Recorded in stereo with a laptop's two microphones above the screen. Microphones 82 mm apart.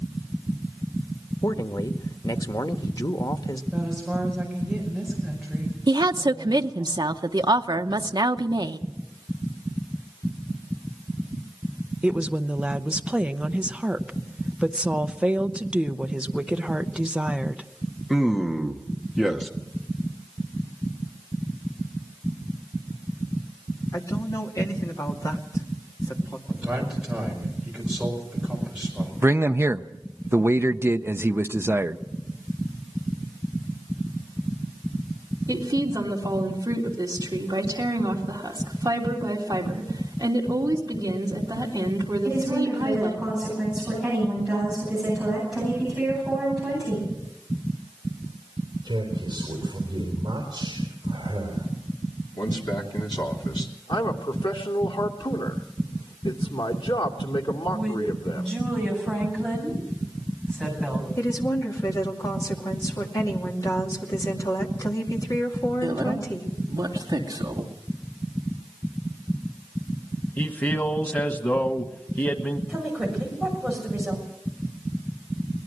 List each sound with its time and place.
1.4 s a man speaking: 50° left (ahead or behind), 1.3 m
3.7 s a woman speaking: centre (ahead or behind), 5 m
5.9 s a woman speaking: 60° right (ahead or behind), 0.9 m
12.0 s a woman speaking: 15° right (ahead or behind), 0.7 m
18.1 s a man speaking: centre (ahead or behind), 1.3 m
23.9 s a man speaking: 40° left (ahead or behind), 1.9 m
26.5 s a man speaking: 10° right (ahead or behind), 5.5 m
29.2 s a man speaking: 30° right (ahead or behind), 0.6 m
35.5 s a woman speaking: 45° right (ahead or behind), 3.5 m
42.2 s a woman speaking: 10° right (ahead or behind), 10 m
48.9 s a man speaking: 60° right (ahead or behind), 4 m
52.4 s a man speaking: 60° left (ahead or behind), 3 m
53.9 s a man speaking: 75° left (ahead or behind), 2.5 m
57.7 s a woman speaking: 5° left (ahead or behind), 7 m
61.2 s a woman speaking: 45° left (ahead or behind), 2.5 m
65.8 s a man speaking: 45° right (ahead or behind), 2.5 m
70.4 s a man speaking: 30° left (ahead or behind), 1.5 m
72.7 s a woman speaking: centre (ahead or behind), 7 m